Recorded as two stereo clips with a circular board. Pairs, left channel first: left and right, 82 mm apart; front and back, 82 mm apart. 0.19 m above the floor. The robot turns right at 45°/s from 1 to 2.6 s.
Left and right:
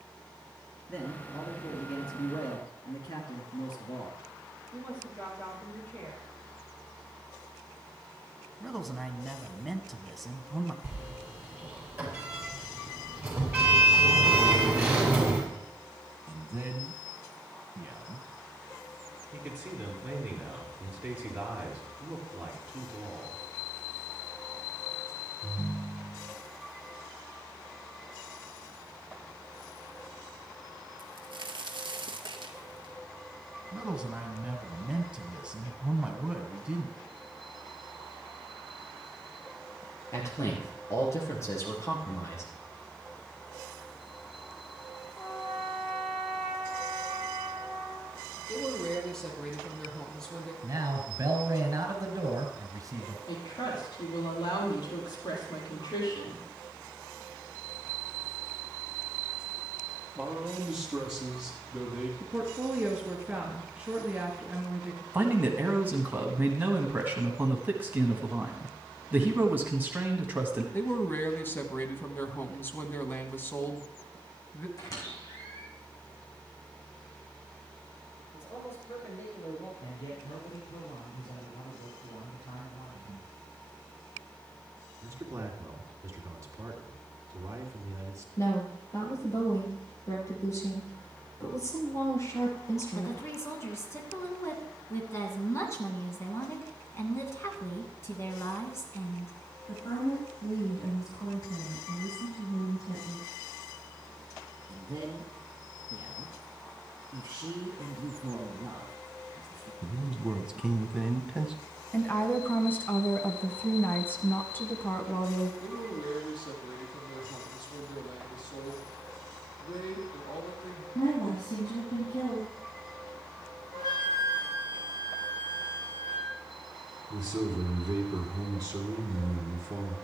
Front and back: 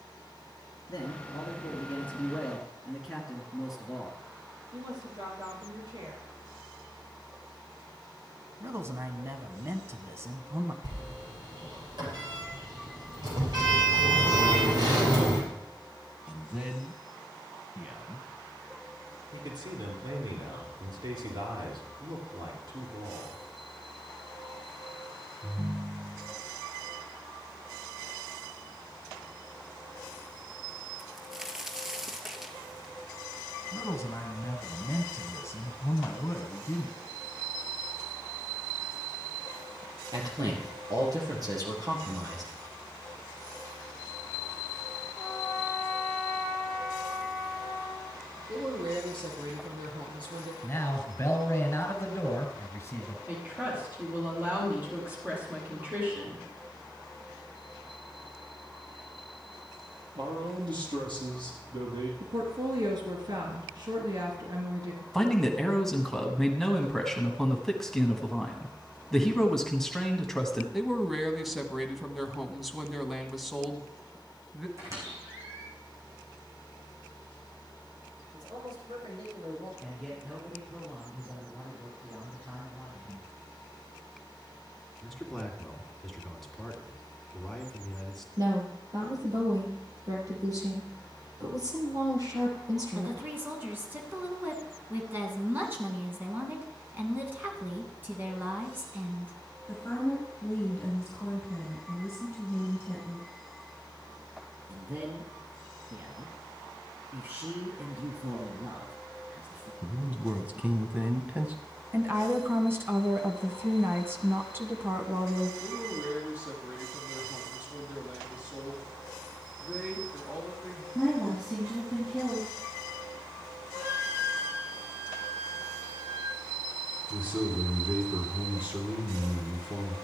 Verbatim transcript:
Then all the court began to bewail, and the captain most of all. You must have dropped down from your chair. Riddles and I never meant to listen. Oh my. And then, yeah. He could see them plainly now, and Stacy's eyes looked like two balls. Riddles and I never meant to listen. Oh my word, we didn't. At length, all differences were compromised. They were rarely separated from their homes, were they? Now, Belle ran out of the door and received a trust who will allow me to express my contrition. Our own distresses, though they... The portfolios were found shortly after Emily did... Finding that arrows and club made no impression upon the thick skin of the lion, the hero was constrained to trust that they were rarely separated from their homes when their land was sold. Th it's almost perpendicular look, and yet nobody for long is going to want to look beyond the time line. Mister Blackwell, Mister Dawn's partner, arrived in the United States. No, not with the bowie, corrected Lucien, but with some long, sharp instrument. But the three soldiers took the little whip with as much money as they wanted and lived happily to their lives' end. The farmer leaned on his corn plant and listened to him intently. And then, yeah, if she and you fall in love. These words came with an intense. And Ira promised other of the three knights not to depart while they were rarely separated from their homes when their land was sold. They were all the three. My wife seemed to have been killed. The silver and vapor hung serene in the fall.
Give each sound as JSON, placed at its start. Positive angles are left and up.
{"t": 0.9, "sound": "a man speaking", "azimuth_deg": 20, "distance_m": 2.0}
{"t": 4.7, "sound": "a woman speaking", "azimuth_deg": 155, "distance_m": 5.0}
{"t": 8.6, "sound": "a man speaking", "azimuth_deg": 180, "distance_m": 1.2}
{"t": 10.8, "sound": "a sliding door", "azimuth_deg": -160, "distance_m": 5.0}
{"t": 16.3, "sound": "a man speaking", "azimuth_deg": -110, "distance_m": 1.4}
{"t": 19.3, "sound": "a man speaking", "azimuth_deg": -160, "distance_m": 3.5}
{"t": 25.4, "sound": "a ringtone", "azimuth_deg": 170, "distance_m": 1.2}
{"t": 31.0, "sound": "a crack", "azimuth_deg": -95, "distance_m": 1.3}
{"t": 33.7, "sound": "a man speaking", "azimuth_deg": -20, "distance_m": 1.7}
{"t": 40.1, "sound": "a man speaking", "azimuth_deg": 140, "distance_m": 3.5}
{"t": 45.2, "sound": "a trumpet", "azimuth_deg": 155, "distance_m": 2.5}
{"t": 48.5, "sound": "a man speaking", "azimuth_deg": 175, "distance_m": 4.5}
{"t": 50.6, "sound": "a man speaking", "azimuth_deg": -60, "distance_m": 2.0}
{"t": 53.3, "sound": "a woman speaking", "azimuth_deg": 110, "distance_m": 6.0}
{"t": 60.1, "sound": "a man speaking", "azimuth_deg": -170, "distance_m": 4.0}
{"t": 62.2, "sound": "a woman speaking", "azimuth_deg": -160, "distance_m": 3.0}
{"t": 65.1, "sound": "a man speaking", "azimuth_deg": -75, "distance_m": 1.3}
{"t": 70.7, "sound": "a man speaking", "azimuth_deg": 90, "distance_m": 1.2}
{"t": 74.8, "sound": "a squeak", "azimuth_deg": 130, "distance_m": 5.0}
{"t": 78.3, "sound": "a man speaking", "azimuth_deg": 150, "distance_m": 8.0}
{"t": 79.8, "sound": "a man speaking", "azimuth_deg": 105, "distance_m": 6.0}
{"t": 85.0, "sound": "a man speaking", "azimuth_deg": -85, "distance_m": 2.0}
{"t": 88.4, "sound": "a woman speaking", "azimuth_deg": 140, "distance_m": 4.0}
{"t": 92.9, "sound": "a woman speaking", "azimuth_deg": 125, "distance_m": 2.0}
{"t": 99.7, "sound": "a woman speaking", "azimuth_deg": 70, "distance_m": 2.5}
{"t": 104.7, "sound": "a man speaking", "azimuth_deg": -140, "distance_m": 2.0}
{"t": 109.8, "sound": "a man speaking", "azimuth_deg": -150, "distance_m": 1.0}
{"t": 111.9, "sound": "a woman speaking", "azimuth_deg": 135, "distance_m": 1.3}
{"t": 115.6, "sound": "a man speaking", "azimuth_deg": 110, "distance_m": 4.5}
{"t": 121.0, "sound": "a woman speaking", "azimuth_deg": 110, "distance_m": 3.5}
{"t": 123.7, "sound": "a flute", "azimuth_deg": 120, "distance_m": 7.0}
{"t": 127.1, "sound": "a man speaking", "azimuth_deg": -125, "distance_m": 2.5}